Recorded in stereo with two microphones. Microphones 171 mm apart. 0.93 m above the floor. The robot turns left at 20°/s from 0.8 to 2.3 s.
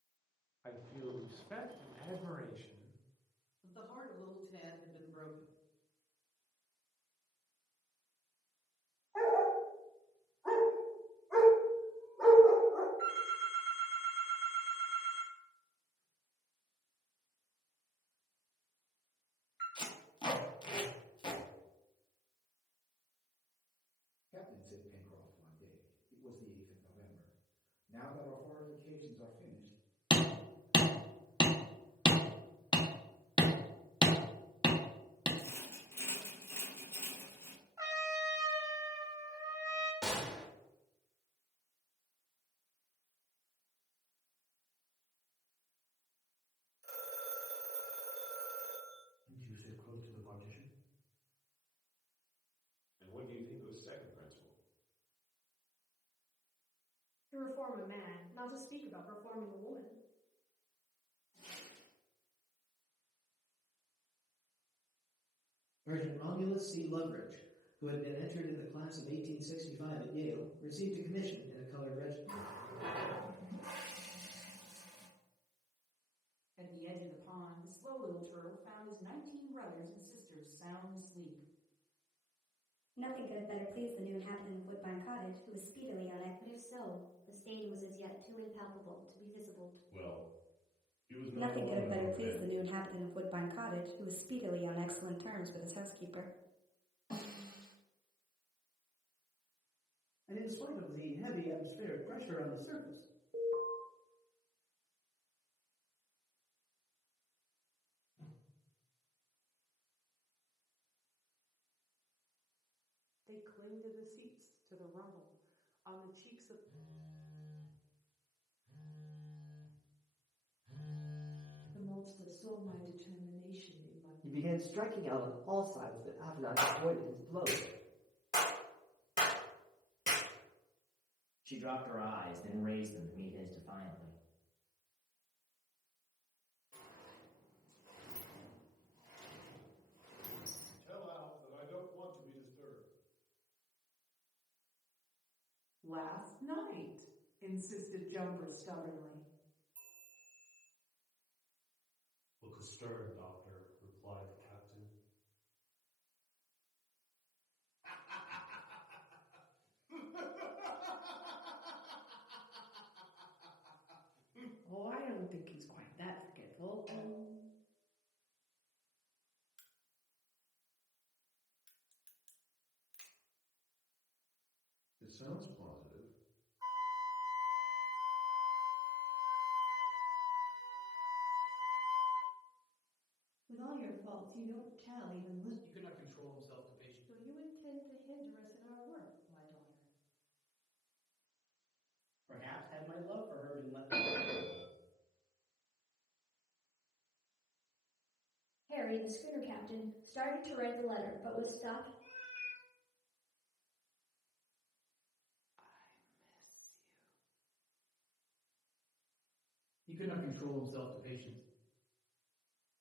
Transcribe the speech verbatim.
I feel respect and admiration. But the heart of little Tad had been broken. Captain said Pencroft one day. It was the eighth of November. Now that our fortifications are finished, did you sit close to the partition? And what do you think of the second principle? To reform a man, not to speak about reforming a woman. Sergeant Romulus C. Loveridge, who had been entered in the class of eighteen sixty-five at Yale, received a commission in a colored regiment. At the edge of the pond, the slow little turtle found his nineteen brothers and sisters sound asleep. Nothing could have better pleased the new inhabitant of Woodbine Cottage, who was speedily on it. If so, the stain was as yet too impalpable to be visible. Well, he was not Nothing could have better pleased the new inhabitant of Woodbine Cottage, who was speedily on excellent terms with his housekeeper. And in spite of the heavy atmospheric pressure on the surface, they cling to the seats, to the rumble, on the cheeks of... The monster saw my determination in my... He began striking out on all sides, but Avenant avoided his blows. She dropped her eyes, then raised them to meet his defiantly. Tell Alf that I don't want to be disturbed. Last night, insisted Jumper stubbornly. Look astern, Doctor, replied the captain. Oh, I don't think he's quite that forgetful. It sounds positive. With all your faults, you don't tell even little. He could not control himself to patient. So you intend to hinder us in our work, my daughter? Perhaps had my love for her been left. Harry, the schooner captain, started to write the letter, but was stopped. He could not control himself to patience.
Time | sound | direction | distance
0.6 | a man speaking | 15° left (ahead or behind) | 0.6 m
3.6 | a man speaking | 35° left (ahead or behind) | 1.1 m
9.2 | a dog barking | 5° left (ahead or behind) | 0.8 m
13.0 | a phone ringing | 80° left | 1.8 m
19.8 | tape being pulled | 30° left (ahead or behind) | 0.5 m
24.3 | a man speaking | 35° left (ahead or behind) | 1.2 m
30.1 | hammering | 30° left (ahead or behind) | 0.5 m
35.4 | a rattle | 15° left (ahead or behind) | 0.5 m
37.8 | a trumpet | 20° right (ahead or behind) | 0.6 m
40.0 | a gunshot | centre (ahead or behind) | 0.7 m
46.8 | a phone ringing | 75° right (ahead or behind) | 0.9 m
49.3 | a man speaking | 20° right (ahead or behind) | 1.2 m
53.0 | a man speaking | 30° left (ahead or behind) | 1.1 m
57.3 | a woman speaking | 15° left (ahead or behind) | 0.8 m
61.3 | a whoosh | 45° left (ahead or behind) | 1.6 m
65.9 | a man speaking | 70° left (ahead or behind) | 0.8 m
72.2 | a running tap | 75° right (ahead or behind) | 1.5 m
76.6 | a woman speaking | 70° right (ahead or behind) | 1.4 m
83.0 | a woman speaking | 55° left (ahead or behind) | 1.7 m
86.4 | a woman speaking | 40° left (ahead or behind) | 0.9 m
89.9 | a man speaking | 70° left (ahead or behind) | 1.5 m
91.3 | a woman speaking | 30° right (ahead or behind) | 0.5 m
97.1 | a snare drum | 65° left (ahead or behind) | 1.5 m
100.3 | a man speaking | 20° left (ahead or behind) | 0.8 m
103.3 | an alarm | 70° right (ahead or behind) | 0.5 m
108.2 | a whoosh | 40° left (ahead or behind) | 0.8 m
113.3 | a woman speaking | 20° right (ahead or behind) | 0.6 m
116.7 | a phone buzzing | 35° right (ahead or behind) | 0.7 m
121.7 | a woman speaking | 40° left (ahead or behind) | 1.1 m
124.2 | a man speaking | 25° right (ahead or behind) | 0.6 m
126.6 | a clap | 50° left (ahead or behind) | 1.2 m
131.4 | a man speaking | 60° right (ahead or behind) | 1.2 m
136.7 | a sliding door | 55° left (ahead or behind) | 1.3 m
140.8 | a man speaking | 45° left (ahead or behind) | 1.2 m
145.8 | a woman speaking | 15° right (ahead or behind) | 1.1 m
149.8 | a chime | 45° right (ahead or behind) | 1.1 m
152.4 | a man speaking | 60° left (ahead or behind) | 2.0 m
157.8 | laughter | 65° left (ahead or behind) | 1.8 m
164.7 | a woman speaking | 50° left (ahead or behind) | 0.6 m
166.9 | a snare drum | 80° right | 1.8 m
169.6 | a crack | 5° right (ahead or behind) | 0.6 m
175.0 | a man speaking | 70° right (ahead or behind) | 1.4 m
176.6 | a flute | 20° right (ahead or behind) | 0.5 m
183.5 | a woman speaking | 45° right (ahead or behind) | 1.1 m
185.6 | a man speaking | 35° left (ahead or behind) | 1.1 m
187.1 | a woman speaking | 35° left (ahead or behind) | 0.9 m
192.3 | a man speaking | 60° right (ahead or behind) | 1.6 m
193.9 | a bell | 10° left (ahead or behind) | 0.8 m
198.7 | a woman speaking | 70° left (ahead or behind) | 1.7 m
202.0 | a cat meowing | 35° left (ahead or behind) | 0.6 m
205.6 | whispering | 5° right (ahead or behind) | 0.7 m
209.9 | a man speaking | 65° left (ahead or behind) | 1.3 m